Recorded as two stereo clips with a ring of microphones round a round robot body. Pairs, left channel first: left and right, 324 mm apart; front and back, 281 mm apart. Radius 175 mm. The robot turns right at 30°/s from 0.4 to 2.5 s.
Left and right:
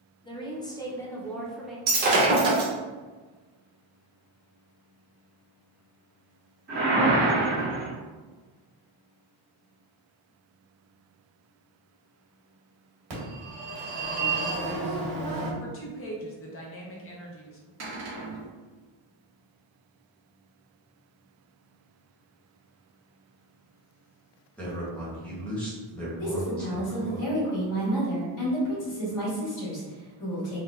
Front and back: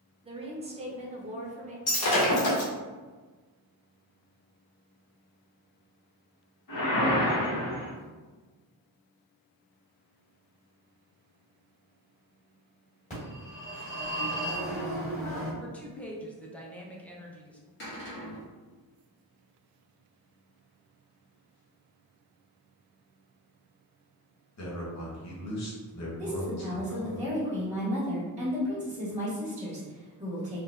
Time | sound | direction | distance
0.2 | a woman speaking | 145° left | 0.8 m
1.9 | breaking glass | 35° right | 0.6 m
6.7 | a whoosh | 25° right | 1.3 m
13.1 | a phone ringing | 70° right | 1.7 m
15.6 | a woman speaking | 85° left | 0.8 m
17.8 | a cupboard door | 50° right | 1.2 m
24.6 | a man speaking | 5° left | 1.3 m
26.2 | a woman speaking | 115° left | 1.6 m